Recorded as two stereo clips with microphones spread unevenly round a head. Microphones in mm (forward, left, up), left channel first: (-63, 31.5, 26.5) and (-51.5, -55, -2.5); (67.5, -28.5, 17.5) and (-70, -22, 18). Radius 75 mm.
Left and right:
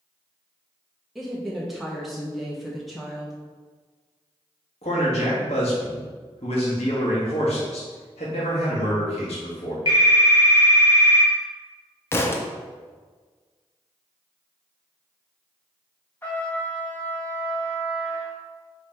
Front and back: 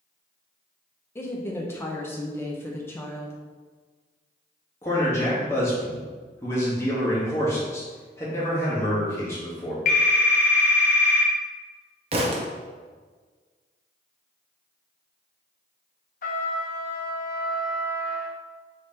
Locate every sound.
1.1 s a woman speaking: 45° right, 0.6 m
4.8 s a man speaking: 70° left, 1.3 m
9.8 s a phone ringing: 35° left, 0.8 m
12.1 s a thud: 135° left, 0.5 m
16.2 s a trumpet: 15° left, 0.7 m